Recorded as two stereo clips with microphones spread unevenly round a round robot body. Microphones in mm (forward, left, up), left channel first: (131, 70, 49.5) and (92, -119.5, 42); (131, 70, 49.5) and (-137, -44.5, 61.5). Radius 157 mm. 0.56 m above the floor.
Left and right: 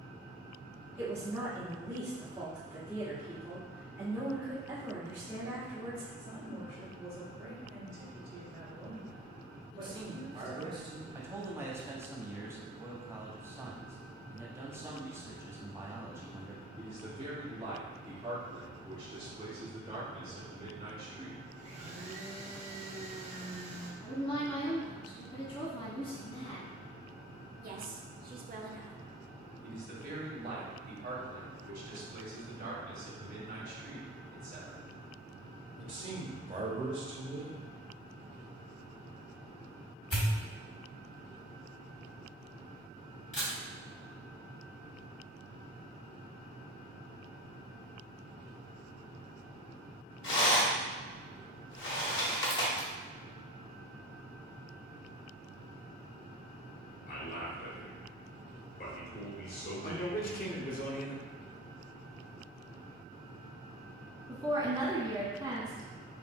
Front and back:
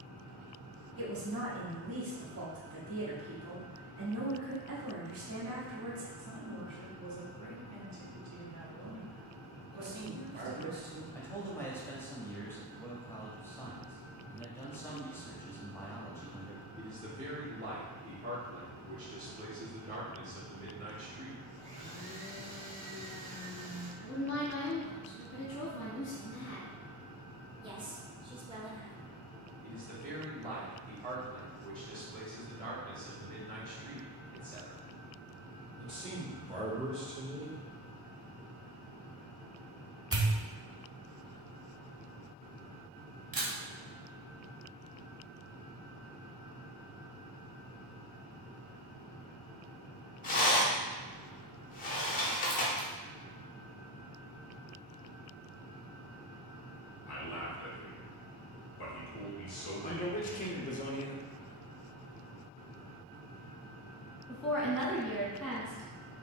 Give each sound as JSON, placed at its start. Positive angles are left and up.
{"t": 1.0, "sound": "a woman speaking", "azimuth_deg": 180, "distance_m": 1.5}
{"t": 6.2, "sound": "a woman speaking", "azimuth_deg": -145, "distance_m": 1.5}
{"t": 9.7, "sound": "a man speaking", "azimuth_deg": -140, "distance_m": 1.2}
{"t": 11.1, "sound": "a man speaking", "azimuth_deg": -45, "distance_m": 1.0}
{"t": 16.8, "sound": "a man speaking", "azimuth_deg": -115, "distance_m": 1.4}
{"t": 21.6, "sound": "a blender", "azimuth_deg": -100, "distance_m": 1.4}
{"t": 24.0, "sound": "a woman speaking", "azimuth_deg": 25, "distance_m": 1.1}
{"t": 27.6, "sound": "a woman speaking", "azimuth_deg": -85, "distance_m": 0.8}
{"t": 29.6, "sound": "a man speaking", "azimuth_deg": -100, "distance_m": 1.5}
{"t": 35.8, "sound": "a man speaking", "azimuth_deg": -90, "distance_m": 0.9}
{"t": 40.1, "sound": "a pop", "azimuth_deg": 125, "distance_m": 0.6}
{"t": 43.3, "sound": "a camera shutter", "azimuth_deg": 140, "distance_m": 1.0}
{"t": 50.2, "sound": "a rattle", "azimuth_deg": 80, "distance_m": 1.1}
{"t": 57.1, "sound": "a man speaking", "azimuth_deg": 55, "distance_m": 2.0}
{"t": 59.8, "sound": "a man speaking", "azimuth_deg": 70, "distance_m": 0.9}
{"t": 64.3, "sound": "a woman speaking", "azimuth_deg": -60, "distance_m": 1.3}